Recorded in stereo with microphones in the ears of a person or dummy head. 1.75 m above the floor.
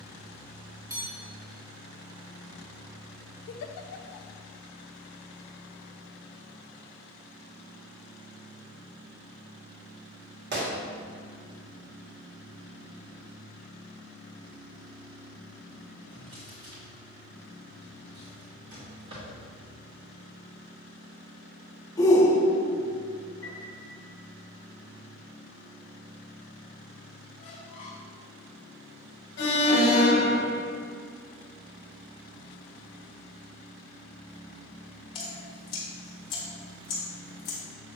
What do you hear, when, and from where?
0.9 s a bell: 20° right (ahead or behind), 1.3 m
3.5 s a giggle: 65° left (ahead or behind), 0.6 m
10.5 s a gunshot: 60° right (ahead or behind), 2.5 m
16.1 s a drawer: 35° right (ahead or behind), 2.5 m
22.0 s a shout: 15° left (ahead or behind), 1.1 m
23.4 s a piano: 25° left (ahead or behind), 2.5 m
27.4 s a squeak: 35° left (ahead or behind), 0.9 m
29.4 s an alarm: 60° left (ahead or behind), 2.5 m
35.1 s dripping: 25° left (ahead or behind), 1.3 m